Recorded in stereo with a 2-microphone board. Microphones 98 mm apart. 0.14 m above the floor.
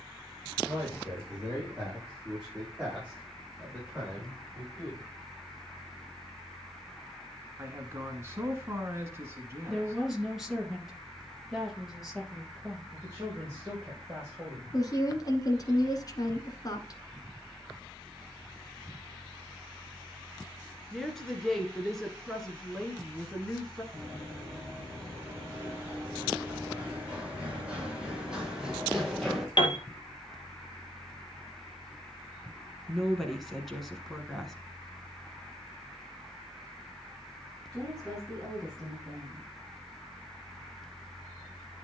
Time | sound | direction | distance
0.7 | a man speaking | 10° right (ahead or behind) | 4.5 m
7.6 | a man speaking | 25° right (ahead or behind) | 1.3 m
9.7 | a woman speaking | centre (ahead or behind) | 3.5 m
12.9 | a man speaking | 20° right (ahead or behind) | 6 m
14.7 | a woman speaking | 40° left (ahead or behind) | 1.5 m
20.9 | a woman speaking | 5° left (ahead or behind) | 1.4 m
23.9 | running footsteps | 20° right (ahead or behind) | 6.5 m
29.6 | a piano | 60° left (ahead or behind) | 1.9 m
32.9 | a woman speaking | centre (ahead or behind) | 1.2 m
37.7 | a woman speaking | 30° right (ahead or behind) | 4.5 m